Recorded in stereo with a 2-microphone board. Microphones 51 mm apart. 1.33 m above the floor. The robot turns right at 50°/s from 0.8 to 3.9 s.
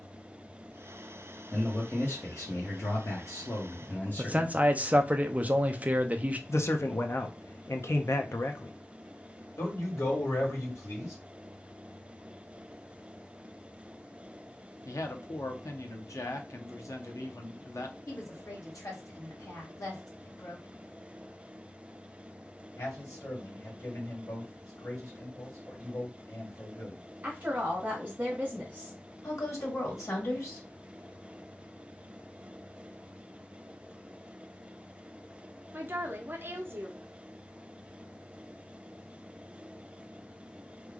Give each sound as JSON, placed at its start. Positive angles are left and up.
{"t": 1.5, "sound": "a man speaking", "azimuth_deg": 15, "distance_m": 0.9}
{"t": 4.2, "sound": "a man speaking", "side_deg": -30, "distance_m": 0.5}
{"t": 6.5, "sound": "a man speaking", "side_deg": 60, "distance_m": 0.6}
{"t": 9.6, "sound": "a man speaking", "side_deg": 80, "distance_m": 1.8}
{"t": 14.8, "sound": "a man speaking", "side_deg": 80, "distance_m": 0.7}
{"t": 18.1, "sound": "a woman speaking", "side_deg": 80, "distance_m": 1.8}
{"t": 22.8, "sound": "a man speaking", "side_deg": 75, "distance_m": 1.9}
{"t": 27.2, "sound": "a woman speaking", "side_deg": -30, "distance_m": 1.3}
{"t": 29.2, "sound": "a woman speaking", "side_deg": 80, "distance_m": 1.8}
{"t": 35.7, "sound": "a woman speaking", "side_deg": -45, "distance_m": 1.0}